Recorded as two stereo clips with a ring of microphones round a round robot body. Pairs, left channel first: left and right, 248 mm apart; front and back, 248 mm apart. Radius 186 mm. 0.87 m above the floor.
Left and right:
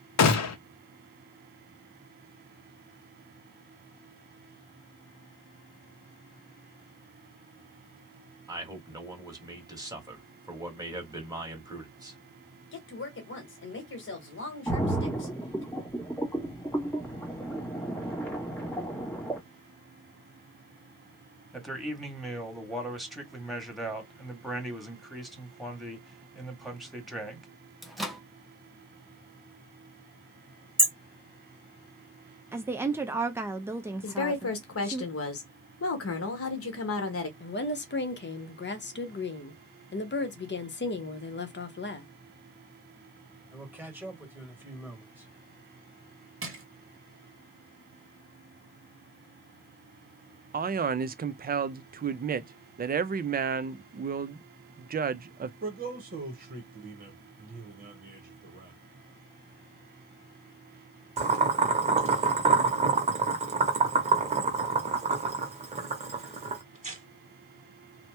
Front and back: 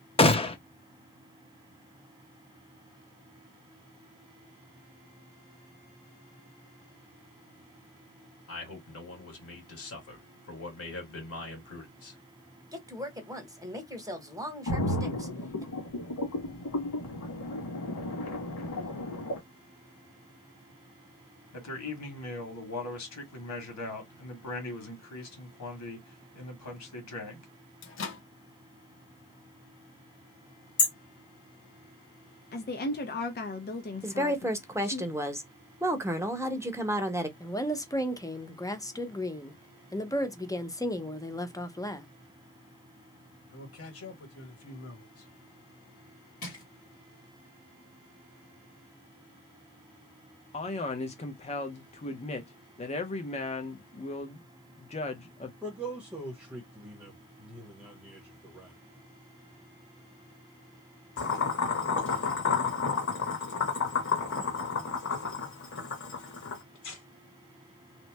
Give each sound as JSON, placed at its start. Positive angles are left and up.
{"t": 0.2, "sound": "a gunshot", "azimuth_deg": 70, "distance_m": 0.7}
{"t": 8.5, "sound": "a man speaking", "azimuth_deg": -15, "distance_m": 1.8}
{"t": 12.7, "sound": "a woman speaking", "azimuth_deg": 105, "distance_m": 1.3}
{"t": 14.7, "sound": "a splash", "azimuth_deg": 10, "distance_m": 1.5}
{"t": 21.5, "sound": "a man speaking", "azimuth_deg": 0, "distance_m": 1.5}
{"t": 27.8, "sound": "a microwave", "azimuth_deg": 0, "distance_m": 1.0}
{"t": 30.8, "sound": "hammering", "azimuth_deg": -10, "distance_m": 1.7}
{"t": 32.5, "sound": "a woman speaking", "azimuth_deg": -15, "distance_m": 0.6}
{"t": 34.0, "sound": "a woman speaking", "azimuth_deg": 100, "distance_m": 1.1}
{"t": 37.4, "sound": "a woman speaking", "azimuth_deg": 75, "distance_m": 0.9}
{"t": 43.5, "sound": "a man speaking", "azimuth_deg": -10, "distance_m": 1.8}
{"t": 46.4, "sound": "crushing", "azimuth_deg": -60, "distance_m": 1.6}
{"t": 50.5, "sound": "a man speaking", "azimuth_deg": -50, "distance_m": 0.5}
{"t": 55.6, "sound": "a man speaking", "azimuth_deg": -100, "distance_m": 1.0}
{"t": 61.2, "sound": "boiling", "azimuth_deg": -35, "distance_m": 0.7}
{"t": 66.7, "sound": "tearing paper", "azimuth_deg": -30, "distance_m": 1.5}